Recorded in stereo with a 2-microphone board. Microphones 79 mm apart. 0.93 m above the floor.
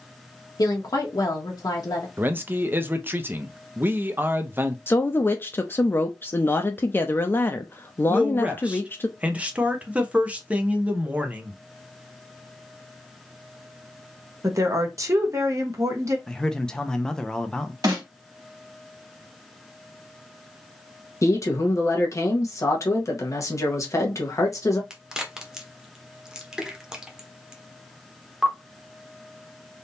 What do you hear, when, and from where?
0.6 s a woman speaking: 55° left (ahead or behind), 1.2 m
2.2 s a man speaking: 25° right (ahead or behind), 0.6 m
4.9 s a woman speaking: 25° left (ahead or behind), 0.5 m
8.1 s a man speaking: 15° right (ahead or behind), 0.7 m
14.4 s a woman speaking: 45° right (ahead or behind), 0.9 m
16.3 s a man speaking: 10° left (ahead or behind), 0.6 m
17.8 s a snare drum: 55° right (ahead or behind), 2 m
21.2 s a man speaking: 45° left (ahead or behind), 1.1 m
24.9 s a crack: 10° right (ahead or behind), 0.8 m